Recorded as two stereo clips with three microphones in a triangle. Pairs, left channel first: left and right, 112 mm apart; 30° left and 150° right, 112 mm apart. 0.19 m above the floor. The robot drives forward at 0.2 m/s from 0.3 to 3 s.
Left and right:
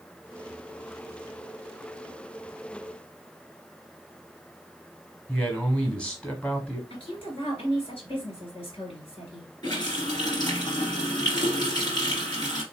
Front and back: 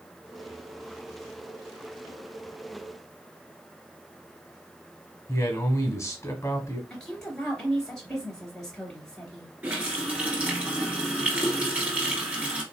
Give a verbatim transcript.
You had only to step out the... I can't allow any such business as this, Cody, said he.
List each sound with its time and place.
5.3 s a man speaking: 25° left, 1.3 m
6.9 s a woman speaking: 115° left, 2.5 m
9.6 s a running tap: 135° left, 1.8 m